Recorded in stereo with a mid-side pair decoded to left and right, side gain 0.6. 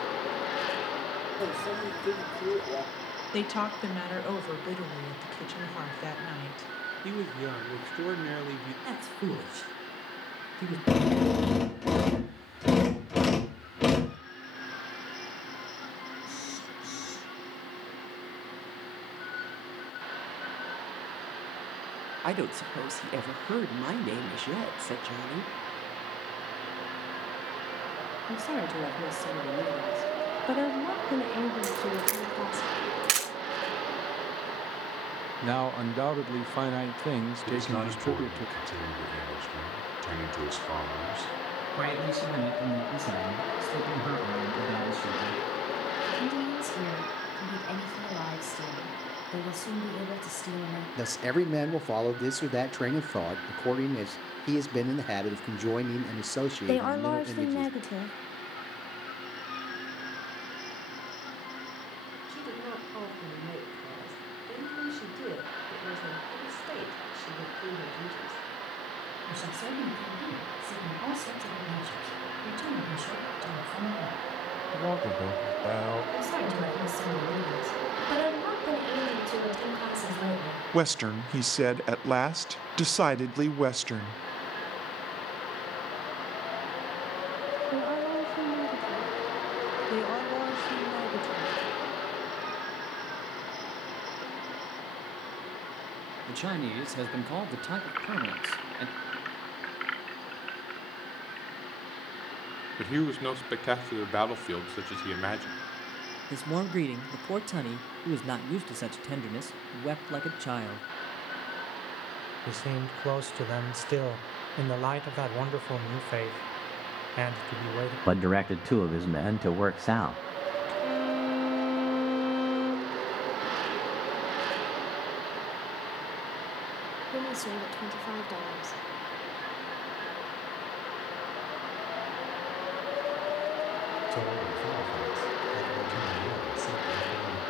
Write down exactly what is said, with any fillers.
They talked the matter over bitterly at the kitchen hearth that night. He was young, extraordinarily beautiful. That's foolish. He was... I don't suppose he ever heard my name as yet, said Johnny. I'm sorry to have missed so many meetings, but I've not been able to attend class. Now, undoubtedly finite things taken as tribute to continue the Englishman, turning to his followers. Quietly she went up and knelt beside him, slipping her arm about his shoulder. Indians here can beat anything alive stealing. They will soon be able to steal them. Thus every man will follow this or that train of thought according as he has been in the habit of conjoining and associating. They are largely negative. She did not often make calls, and when she did, it was in full state she went through her duties. We shall certainly continue, seeking all sorts of adventures, returning in short to our former life. Walker was bowed. I'm sorry to have missed so many meetings, but I've not been able to attend classes lately. Western, he said at last, decidedly Western. They are largely negative. They are largely negative. The Chinese has been called the type of permanence, and but here was no spectacular battlefield such as he imagined. This warm greeting, the poor tunny, who was not used to such tenderness, wept like a child. He seemed close to them still, in the light of that wonderful new faith, and to be waiting. But directed two of his men to work south. Then we sold at twenty-five dollars. So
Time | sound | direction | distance
1.4 | a microwave | 25° left | 2.0 m
3.3 | a woman speaking | 35° left | 2 m
7.0 | a man speaking | 60° right | 1.4 m
8.8 | a man speaking | 55° right | 4.5 m
10.9 | a drill | 25° left | 1.5 m
16.3 | a phone buzzing | 65° left | 5.5 m
22.2 | a woman speaking | 70° right | 0.9 m
28.3 | a woman speaking | 15° left | 2.5 m
31.6 | a camera shutter | 70° right | 4.5 m
35.4 | a man speaking | 45° right | 0.6 m
37.5 | a man speaking | 30° right | 4 m
41.7 | a man speaking | 50° right | 6.5 m
46.1 | a woman speaking | 65° left | 3.5 m
51.0 | a man speaking | straight ahead | 1.0 m
56.7 | a woman speaking | 60° left | 1.2 m
62.3 | a woman speaking | 35° right | 4 m
69.3 | a woman speaking | 55° right | 7 m
74.7 | a man speaking | 10° left | 1.5 m
76.1 | a woman speaking | 60° right | 7 m
80.7 | a man speaking | 30° right | 0.7 m
87.7 | a woman speaking | 70° right | 0.8 m
89.9 | a woman speaking | 50° left | 1.3 m
96.3 | a man speaking | 60° right | 1.0 m
97.9 | keys jangling | 5° right | 3 m
102.8 | a man speaking | straight ahead | 1.3 m
106.3 | a man speaking | 45° right | 0.6 m
112.5 | a man speaking | 65° right | 1.2 m
118.1 | a man speaking | 5° right | 0.5 m
120.8 | a violin | 25° left | 1.7 m
127.1 | a woman speaking | straight ahead | 2 m
134.1 | a man speaking | 60° left | 4 m